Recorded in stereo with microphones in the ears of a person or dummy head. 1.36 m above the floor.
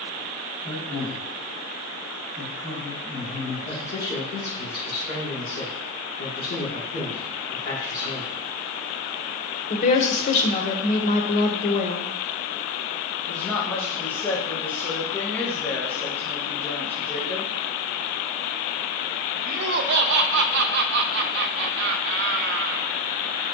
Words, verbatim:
Tissue disputes Australian sick, or pursuing a hint of fascist link. The bare suspicion of it made my blood boil. There's not much to be said for this sort of thing, is there? Said Timothy Jones to Jacob.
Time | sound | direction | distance
0.6 | a man speaking | 20° left (ahead or behind) | 3 m
3.6 | a man speaking | 60° left (ahead or behind) | 4.5 m
9.7 | a woman speaking | 35° left (ahead or behind) | 1.3 m
13.3 | a woman speaking | 10° left (ahead or behind) | 1.2 m
19.5 | laughter | 55° right (ahead or behind) | 0.7 m